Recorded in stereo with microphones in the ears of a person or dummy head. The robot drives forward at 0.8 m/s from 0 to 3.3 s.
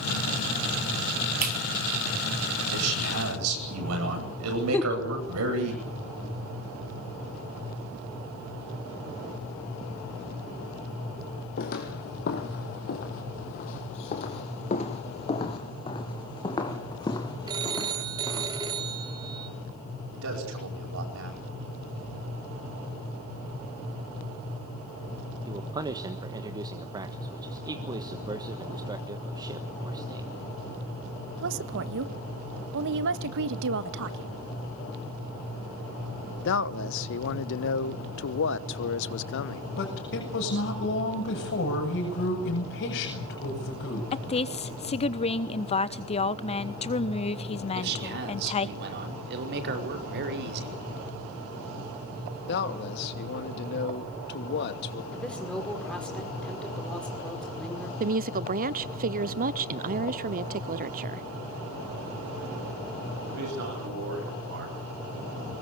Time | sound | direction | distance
1.4 | a clap | 40° right (ahead or behind) | 4 m
2.7 | a man speaking | 80° right | 10 m
4.7 | a giggle | 15° left (ahead or behind) | 1.5 m
11.6 | footsteps | 45° left (ahead or behind) | 2.5 m
17.5 | a phone ringing | 20° right (ahead or behind) | 2.5 m
20.1 | a man speaking | 75° right (ahead or behind) | 9.5 m
25.5 | a man speaking | 20° right (ahead or behind) | 1.3 m
31.4 | a woman speaking | 65° right (ahead or behind) | 1.5 m
36.5 | a man speaking | 65° left (ahead or behind) | 1.0 m
39.8 | a woman speaking | 65° left (ahead or behind) | 6.5 m
44.1 | a woman speaking | 30° left (ahead or behind) | 1.1 m
47.8 | a man speaking | 55° right (ahead or behind) | 5 m
52.5 | a man speaking | 60° left (ahead or behind) | 2.5 m
55.1 | a woman speaking | 10° left (ahead or behind) | 5 m
58.0 | a woman speaking | 45° right (ahead or behind) | 0.7 m
63.3 | a man speaking | 75° right (ahead or behind) | 7.5 m